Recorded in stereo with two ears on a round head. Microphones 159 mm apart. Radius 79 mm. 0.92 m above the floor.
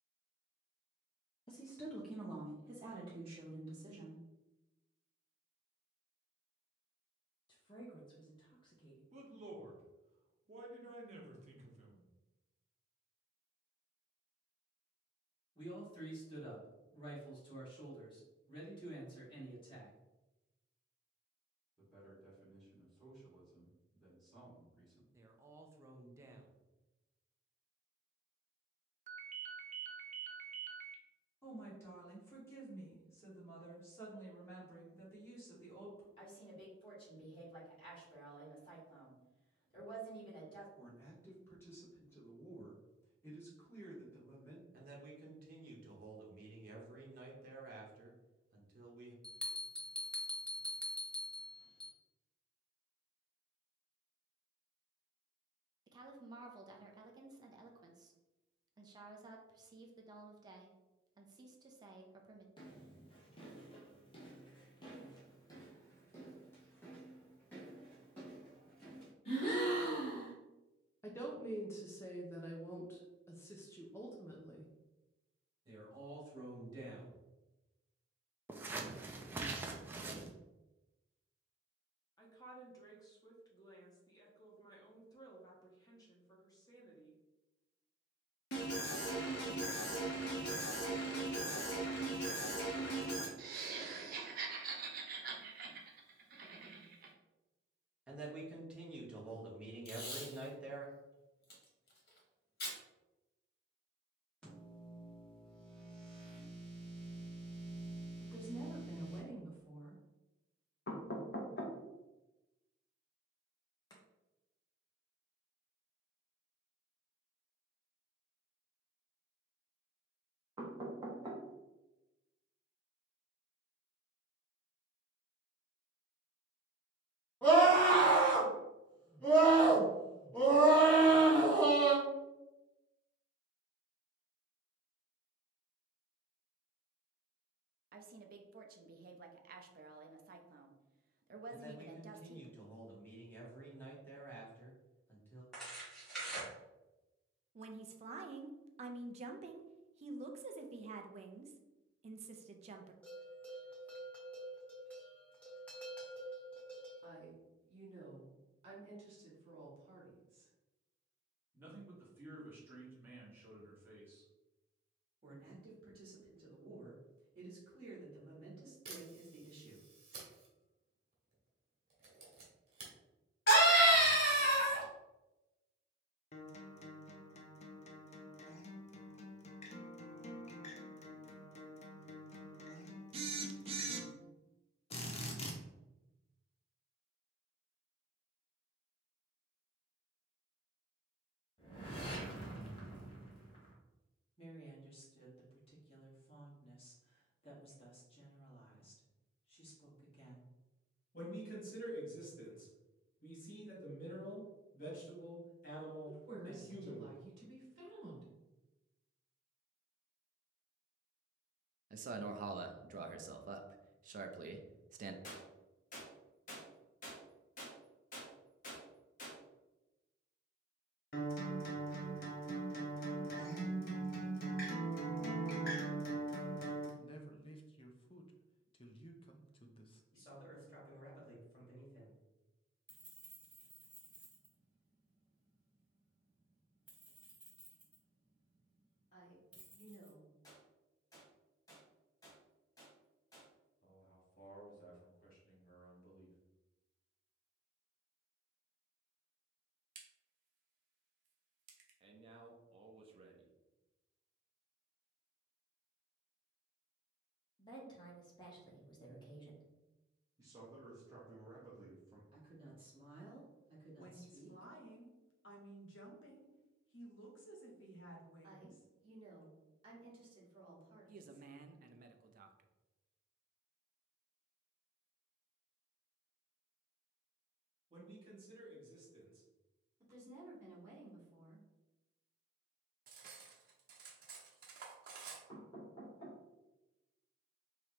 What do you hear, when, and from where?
1.5 s a woman speaking: 25° left (ahead or behind), 0.6 m; by 4.2 s 40° right (ahead or behind), 1.7 m
7.5 s a woman speaking: 25° left (ahead or behind), 0.7 m
9.1 s a man speaking: 40° right (ahead or behind), 1.1 m
15.6 s a man speaking: 30° left (ahead or behind), 2 m
21.8 s a man speaking: centre (ahead or behind), 2 m
25.1 s a man speaking: 15° right (ahead or behind), 0.6 m
29.1 s a ringtone: 45° right (ahead or behind), 0.6 m
31.4 s a woman speaking: 15° left (ahead or behind), 2 m
36.2 s a woman speaking: 30° left (ahead or behind), 2 m
40.8 s a man speaking: 15° left (ahead or behind), 1.7 m
44.7 s a man speaking: 50° right (ahead or behind), 1.1 m
49.2 s a bell: 5° left (ahead or behind), 1.0 m
55.9 s a woman speaking: 20° right (ahead or behind), 0.7 m
62.6 s footsteps: 25° left (ahead or behind), 1.2 m; by 69.1 s 5° left (ahead or behind), 3 m
69.2 s a gasp: 35° left (ahead or behind), 1.8 m
71.0 s a woman speaking: 15° left (ahead or behind), 0.6 m
75.7 s a man speaking: 20° right (ahead or behind), 2 m
78.5 s scissors: 10° right (ahead or behind), 0.6 m
82.2 s a woman speaking: 20° left (ahead or behind), 1.1 m
88.5 s an alarm: 65° left (ahead or behind), 1.1 m
93.4 s laughter: 50° right (ahead or behind), 1.1 m
98.1 s a man speaking: 5° right (ahead or behind), 1.3 m
99.8 s tape being pulled: 60° left (ahead or behind), 1.5 m
104.4 s a microwave: 5° left (ahead or behind), 1.9 m
108.2 s a woman speaking: 10° left (ahead or behind), 2.0 m
110.9 s knocking: 60° left (ahead or behind), 0.8 m
113.9 s chopping: 25° left (ahead or behind), 0.9 m
120.6 s knocking: 20° right (ahead or behind), 1.1 m
127.4 s a scream: 10° left (ahead or behind), 2 m
137.9 s a woman speaking: 50° right (ahead or behind), 0.7 m
141.5 s a man speaking: 10° left (ahead or behind), 1.5 m
145.5 s tearing paper: 5° left (ahead or behind), 2 m
147.6 s a woman speaking: 35° right (ahead or behind), 0.5 m
153.0 s a bell: 5° left (ahead or behind), 1.1 m
157.0 s a woman speaking: 35° right (ahead or behind), 1.9 m
161.5 s a man speaking: 10° right (ahead or behind), 1.7 m
165.2 s a man speaking: 30° right (ahead or behind), 1.4 m
168.8 s a camera shutter: 35° right (ahead or behind), 1.5 m
173.5 s a scream: 60° left (ahead or behind), 1.6 m
176.3 s a guitar: 40° left (ahead or behind), 0.5 m
183.1 s a phone buzzing: 30° right (ahead or behind), 0.5 m
184.9 s a drill: 35° left (ahead or behind), 0.7 m
191.6 s a whoosh: 30° left (ahead or behind), 1.2 m
194.4 s a woman speaking: 35° left (ahead or behind), 1.6 m
201.1 s a man speaking: 50° left (ahead or behind), 1.8 m
206.1 s a woman speaking: 40° right (ahead or behind), 1.7 m
211.9 s a man speaking: 45° right (ahead or behind), 0.6 m
215.2 s a gunshot: 45° left (ahead or behind), 1.1 m
221.1 s a guitar: 55° left (ahead or behind), 1.1 m
227.0 s a man speaking: 30° left (ahead or behind), 0.5 m
230.1 s a man speaking: 30° left (ahead or behind), 1.7 m
232.9 s keys jangling: 10° right (ahead or behind), 1.4 m
239.1 s a woman speaking: 40° left (ahead or behind), 1.7 m
240.4 s a gunshot: 20° left (ahead or behind), 1.4 m
243.8 s a man speaking: 50° left (ahead or behind), 1.8 m
249.9 s a crack: 45° right (ahead or behind), 1.0 m
252.0 s a man speaking: 30° right (ahead or behind), 0.8 m
257.6 s a woman speaking: 25° left (ahead or behind), 1.2 m
260.4 s a man speaking: 20° right (ahead or behind), 1.0 m
262.3 s a woman speaking: 30° right (ahead or behind), 2 m
263.9 s a woman speaking: 80° left, 1.2 m
268.4 s a woman speaking: 30° right (ahead or behind), 1.5 m
271.1 s a man speaking: 50° right (ahead or behind), 0.5 m
277.9 s a man speaking: 30° right (ahead or behind), 1.9 m
280.0 s a woman speaking: 15° right (ahead or behind), 1.8 m
283.1 s cutlery clinking: 55° right (ahead or behind), 0.9 m
285.5 s knocking: 30° left (ahead or behind), 2 m